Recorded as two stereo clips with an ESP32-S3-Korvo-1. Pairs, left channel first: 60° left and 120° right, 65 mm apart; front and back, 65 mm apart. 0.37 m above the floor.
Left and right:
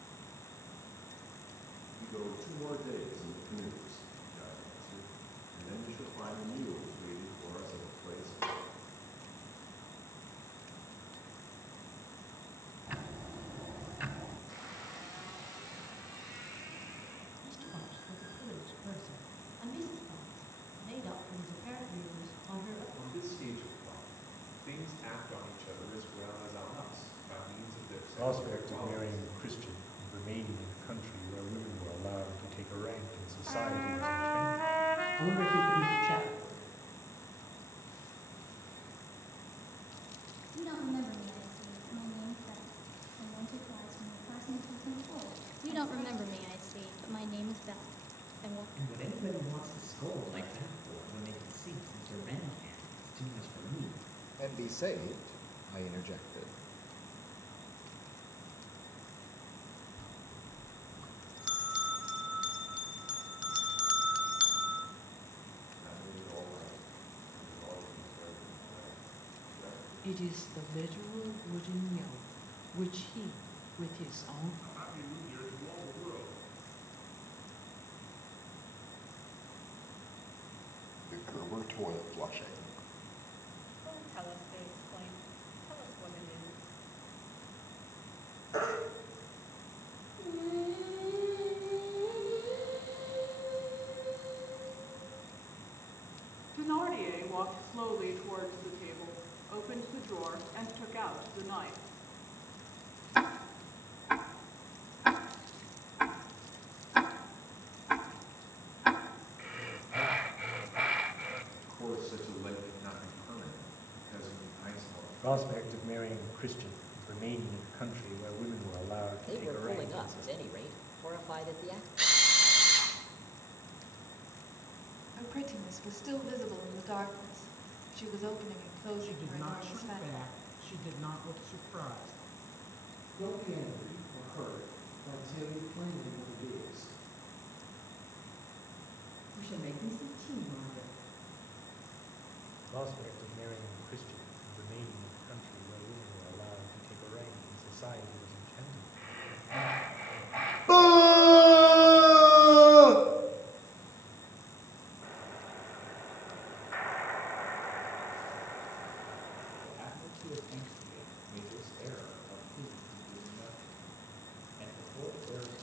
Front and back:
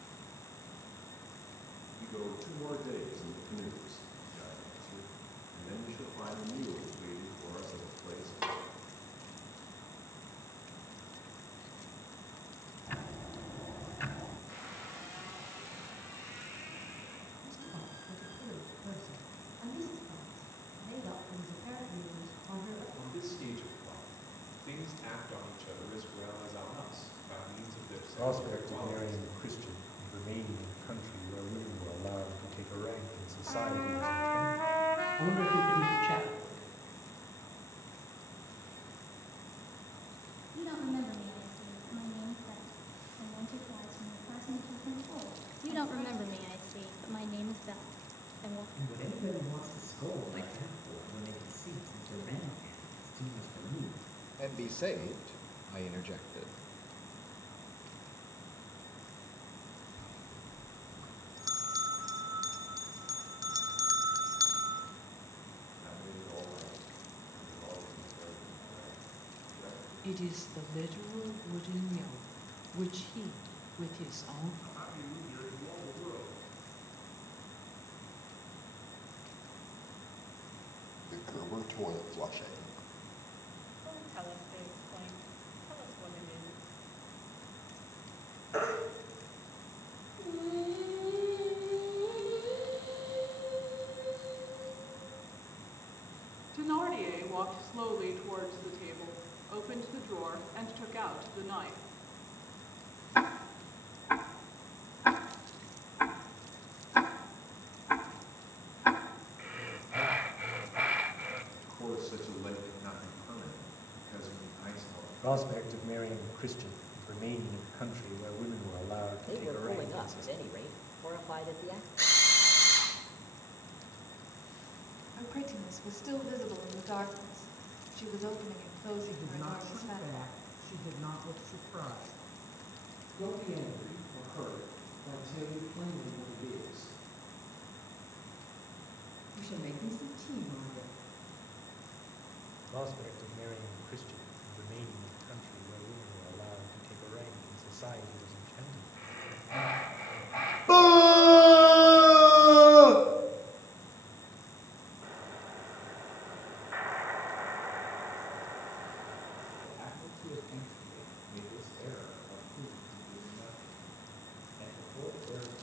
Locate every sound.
2.0 s a man speaking: 15° left, 4 m
8.4 s a snare drum: 110° left, 2.5 m
12.9 s ticking: 55° right, 0.8 m
14.5 s a squeak: 45° left, 7.5 m
17.4 s a woman speaking: 155° left, 2.5 m
23.0 s a man speaking: straight ahead, 6 m
28.2 s a man speaking: 15° right, 1.7 m
33.5 s a trumpet: 15° right, 2.5 m
35.2 s a man speaking: 40° left, 7.5 m
40.5 s a woman speaking: 50° left, 3 m
45.6 s a woman speaking: 35° right, 1.0 m
48.8 s a man speaking: 45° right, 6.5 m
54.4 s a man speaking: 65° left, 1.1 m
60.0 s a bell: 165° left, 0.9 m
65.8 s a man speaking: 30° left, 4.5 m
70.0 s a woman speaking: 95° left, 1.1 m
74.6 s a man speaking: 45° right, 3.5 m
81.1 s a toilet flushing: straight ahead, 0.7 m
83.8 s a woman speaking: 120° left, 2.0 m
88.5 s a baby crying: 40° left, 3.5 m
90.2 s singing: 15° left, 4 m
96.5 s a woman speaking: 115° left, 2.5 m
103.2 s ticking: 20° right, 0.8 m
109.4 s breathing: straight behind, 0.8 m
111.5 s a man speaking: straight ahead, 3 m
115.2 s a man speaking: 10° left, 1.5 m
119.3 s a man speaking: 5° right, 1.0 m
122.0 s a drill: 40° right, 6 m
125.2 s a woman speaking: 30° right, 2 m
129.0 s a woman speaking: 175° left, 1.5 m
133.2 s a man speaking: 35° left, 8 m
139.3 s a woman speaking: 5° right, 5.5 m
142.7 s a man speaking: 105° left, 1.5 m
149.0 s breathing: 5° right, 3 m
150.7 s a scream: 25° left, 2.5 m
155.0 s an explosion: 120° left, 2.5 m
159.6 s a man speaking: 45° right, 6.5 m